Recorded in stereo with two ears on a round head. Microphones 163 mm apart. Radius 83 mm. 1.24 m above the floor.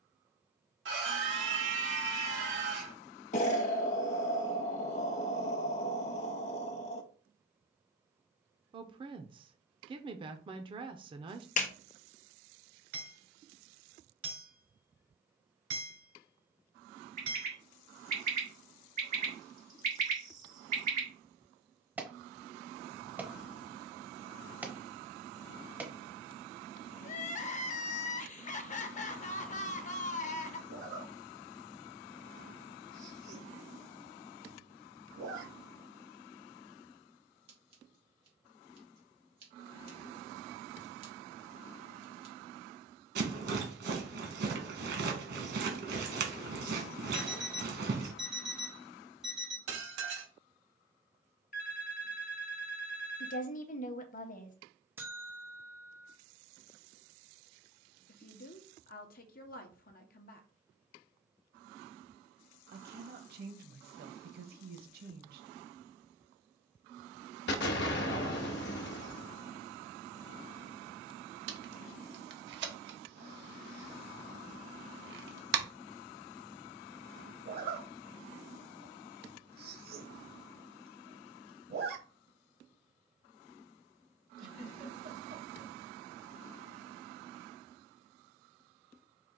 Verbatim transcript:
Oh, Prince, give me back my dress and I... He doesn't even know what love is. If you do, I'll take your life when I come back. I cannot change myself because he is changed.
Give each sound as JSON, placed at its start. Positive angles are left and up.
{"t": 0.8, "sound": "a scream", "side_deg": -65, "distance_m": 2.0}
{"t": 3.3, "sound": "an explosion", "side_deg": 40, "distance_m": 0.8}
{"t": 8.7, "sound": "a woman speaking", "side_deg": -30, "distance_m": 0.6}
{"t": 11.6, "sound": "a clap", "side_deg": 40, "distance_m": 0.9}
{"t": 12.9, "sound": "hammering", "side_deg": -80, "distance_m": 3.5}
{"t": 17.2, "sound": "a bird", "side_deg": -40, "distance_m": 1.7}
{"t": 22.0, "sound": "an alarm", "side_deg": -10, "distance_m": 0.8}
{"t": 27.0, "sound": "crying", "side_deg": 40, "distance_m": 0.6}
{"t": 30.7, "sound": "a zipper", "side_deg": -75, "distance_m": 2.0}
{"t": 37.5, "sound": "scissors", "side_deg": -30, "distance_m": 1.6}
{"t": 43.1, "sound": "a rattle", "side_deg": -65, "distance_m": 1.3}
{"t": 47.1, "sound": "an alarm clock", "side_deg": -5, "distance_m": 1.7}
{"t": 49.7, "sound": "dishes clattering", "side_deg": -70, "distance_m": 1.2}
{"t": 51.5, "sound": "a phone ringing", "side_deg": 40, "distance_m": 1.8}
{"t": 53.2, "sound": "a woman speaking", "side_deg": 45, "distance_m": 0.8}
{"t": 55.0, "sound": "a buzzer", "side_deg": -10, "distance_m": 0.9}
{"t": 58.1, "sound": "a woman speaking", "side_deg": 50, "distance_m": 0.8}
{"t": 62.7, "sound": "a woman speaking", "side_deg": -60, "distance_m": 0.8}
{"t": 67.5, "sound": "an explosion", "side_deg": 65, "distance_m": 0.9}
{"t": 71.5, "sound": "tape being pulled", "side_deg": -60, "distance_m": 1.0}
{"t": 77.5, "sound": "a zipper", "side_deg": -60, "distance_m": 0.9}
{"t": 84.4, "sound": "a giggle", "side_deg": -45, "distance_m": 2.0}